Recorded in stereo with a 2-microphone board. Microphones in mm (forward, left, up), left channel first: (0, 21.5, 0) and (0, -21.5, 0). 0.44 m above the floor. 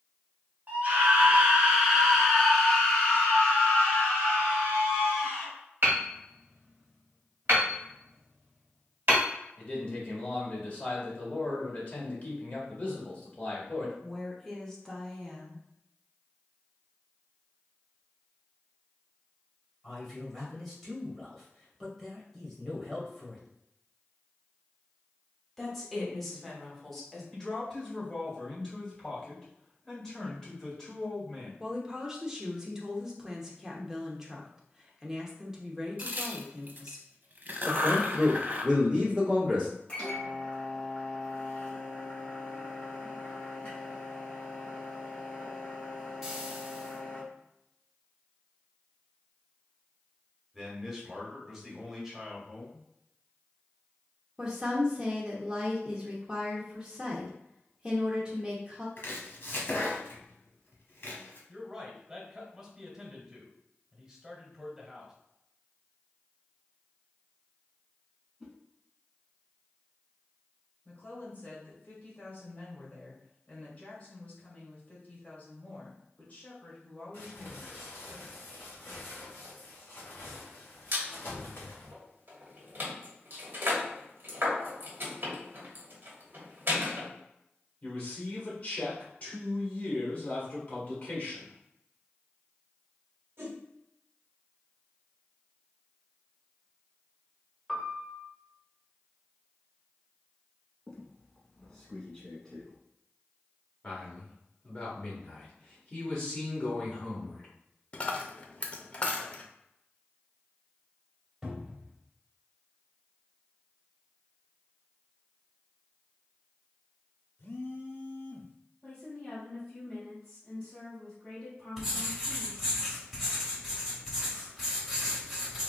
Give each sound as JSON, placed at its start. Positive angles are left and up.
{"t": 0.7, "sound": "a scream", "side_deg": -45, "distance_m": 1.2}
{"t": 5.8, "sound": "hammering", "side_deg": -55, "distance_m": 1.5}
{"t": 9.6, "sound": "a man speaking", "side_deg": 30, "distance_m": 1.4}
{"t": 14.0, "sound": "a woman speaking", "side_deg": 5, "distance_m": 0.8}
{"t": 19.8, "sound": "a man speaking", "side_deg": 5, "distance_m": 1.7}
{"t": 25.6, "sound": "a woman speaking", "side_deg": 0, "distance_m": 1.2}
{"t": 27.3, "sound": "a man speaking", "side_deg": 15, "distance_m": 1.9}
{"t": 31.6, "sound": "a woman speaking", "side_deg": -15, "distance_m": 0.7}
{"t": 36.0, "sound": "a crack", "side_deg": -45, "distance_m": 0.5}
{"t": 37.6, "sound": "a man speaking", "side_deg": -20, "distance_m": 1.4}
{"t": 39.9, "sound": "a microwave", "side_deg": 30, "distance_m": 1.6}
{"t": 46.2, "sound": "frying", "side_deg": -15, "distance_m": 1.2}
{"t": 50.5, "sound": "a man speaking", "side_deg": -10, "distance_m": 1.3}
{"t": 54.4, "sound": "a woman speaking", "side_deg": -20, "distance_m": 0.7}
{"t": 59.0, "sound": "chopping", "side_deg": 50, "distance_m": 1.0}
{"t": 61.5, "sound": "a man speaking", "side_deg": -20, "distance_m": 1.5}
{"t": 68.4, "sound": "a whoosh", "side_deg": 0, "distance_m": 1.1}
{"t": 70.8, "sound": "a woman speaking", "side_deg": 30, "distance_m": 1.5}
{"t": 77.1, "sound": "crumpling", "side_deg": 45, "distance_m": 1.9}
{"t": 80.9, "sound": "a squeak", "side_deg": -50, "distance_m": 1.1}
{"t": 87.8, "sound": "a man speaking", "side_deg": 30, "distance_m": 1.7}
{"t": 93.4, "sound": "a whoosh", "side_deg": -70, "distance_m": 1.4}
{"t": 97.7, "sound": "a piano", "side_deg": 0, "distance_m": 0.9}
{"t": 100.9, "sound": "a squeak", "side_deg": 15, "distance_m": 0.9}
{"t": 103.8, "sound": "a man speaking", "side_deg": 25, "distance_m": 1.4}
{"t": 107.9, "sound": "a dropped coin", "side_deg": 30, "distance_m": 0.5}
{"t": 111.4, "sound": "a cupboard door", "side_deg": -10, "distance_m": 1.3}
{"t": 117.4, "sound": "a phone buzzing", "side_deg": 55, "distance_m": 0.6}
{"t": 118.8, "sound": "a woman speaking", "side_deg": 20, "distance_m": 1.8}
{"t": 121.8, "sound": "writing", "side_deg": -5, "distance_m": 1.4}